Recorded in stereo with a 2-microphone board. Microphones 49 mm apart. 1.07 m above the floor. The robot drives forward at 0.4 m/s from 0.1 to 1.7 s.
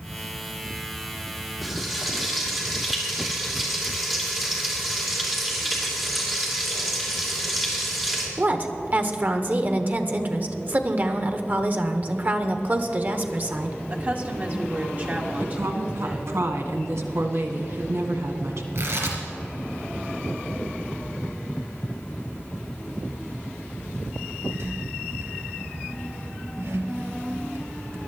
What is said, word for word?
What? Asked Francie in intense interest, slipping down out of Polly's arms and crowding up close to Jasper's side. Accustomed as we were to travel. The problem with pride and this poor lady who'd never had much.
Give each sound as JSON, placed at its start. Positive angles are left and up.
{"t": 1.6, "sound": "frying", "side_deg": -5, "distance_m": 3.0}
{"t": 8.4, "sound": "a woman speaking", "side_deg": -35, "distance_m": 0.9}
{"t": 13.9, "sound": "a woman speaking", "side_deg": -35, "distance_m": 1.6}
{"t": 15.4, "sound": "a woman speaking", "side_deg": -75, "distance_m": 1.6}
{"t": 18.8, "sound": "tearing paper", "side_deg": -75, "distance_m": 3.0}
{"t": 24.5, "sound": "a squeak", "side_deg": -85, "distance_m": 3.0}